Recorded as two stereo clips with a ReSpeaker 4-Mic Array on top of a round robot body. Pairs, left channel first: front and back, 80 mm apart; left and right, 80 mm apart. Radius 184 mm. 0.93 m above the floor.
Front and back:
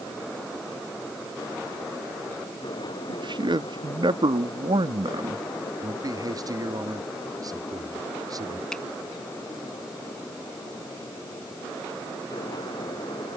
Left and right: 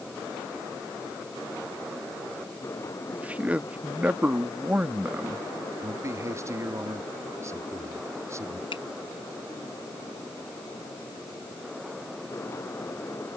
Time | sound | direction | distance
3.1 | a man speaking | 160° right | ?
5.8 | a man speaking | 140° right | ?
8.7 | a finger snap | 80° left | ?